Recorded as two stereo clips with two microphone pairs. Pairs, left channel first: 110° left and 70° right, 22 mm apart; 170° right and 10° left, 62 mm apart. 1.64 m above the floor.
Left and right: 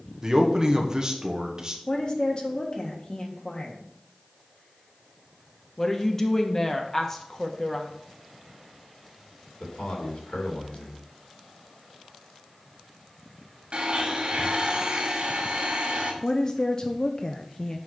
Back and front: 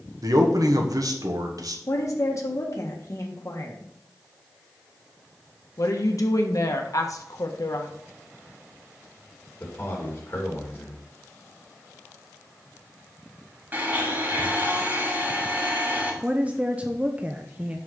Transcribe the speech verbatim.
The opening of this door dis- What is there to look at? He inquired. What are you doing there? Asked Courfeyrac. The thought was paralyzing. What is there to look at? He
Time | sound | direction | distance
0.2 | a man speaking | 10° right | 1.3 m
1.9 | a woman speaking | 155° left | 1.4 m
5.8 | a woman speaking | straight behind | 1.2 m
9.6 | a man speaking | 135° left | 2.5 m
13.7 | a blender | 50° right | 2 m
16.2 | a woman speaking | 70° left | 0.5 m